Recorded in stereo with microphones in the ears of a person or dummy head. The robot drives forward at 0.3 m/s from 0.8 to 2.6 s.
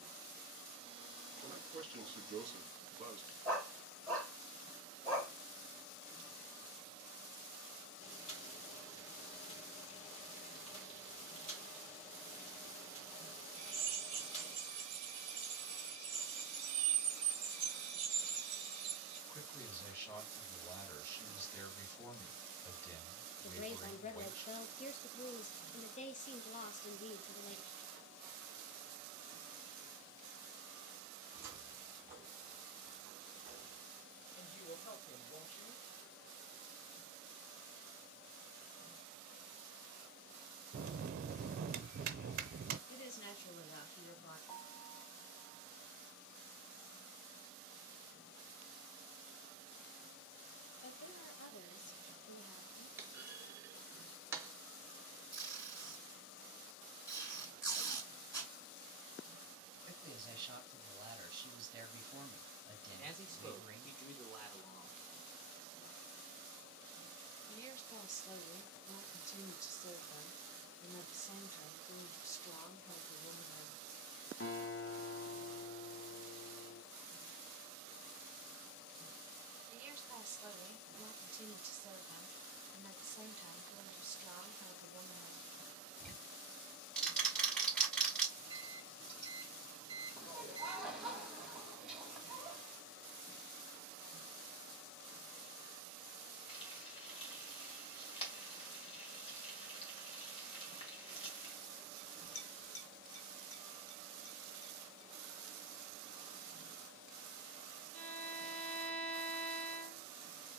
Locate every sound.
1.4 s a man speaking: 30° right (ahead or behind), 2.5 m; by 3.4 s 35° right (ahead or behind), 2 m
3.5 s a dog barking: 10° left (ahead or behind), 3 m
8.0 s boiling: 35° left (ahead or behind), 1.6 m
13.6 s a drill: 35° right (ahead or behind), 1.7 m
19.3 s a man speaking: 20° left (ahead or behind), 3 m
23.4 s a woman speaking: 35° left (ahead or behind), 0.8 m
31.3 s a cupboard door: 15° right (ahead or behind), 1.0 m
34.4 s a woman speaking: 40° left (ahead or behind), 1.6 m
40.7 s a bell: 45° right (ahead or behind), 0.6 m
42.9 s a woman speaking: 60° left (ahead or behind), 1.9 m
44.5 s a piano: 20° left (ahead or behind), 1.8 m
50.8 s a woman speaking: 65° left (ahead or behind), 1.1 m
53.0 s a clunk: 15° right (ahead or behind), 0.8 m
55.3 s tape being pulled: 20° left (ahead or behind), 3.5 m
59.8 s a man speaking: 25° right (ahead or behind), 2.5 m
62.9 s a man speaking: 5° left (ahead or behind), 1.0 m
67.5 s a woman speaking: 20° left (ahead or behind), 1.5 m
74.4 s a guitar: 60° left (ahead or behind), 1.6 m
79.7 s a woman speaking: 10° right (ahead or behind), 2.5 m
86.0 s ticking: 5° left (ahead or behind), 2.5 m
88.4 s a microwave: 25° left (ahead or behind), 2.5 m
90.2 s laughter: 5° right (ahead or behind), 1.6 m
96.5 s frying: 30° left (ahead or behind), 1.8 m
102.0 s a clink: 75° left (ahead or behind), 2 m
107.9 s a violin: 15° left (ahead or behind), 3 m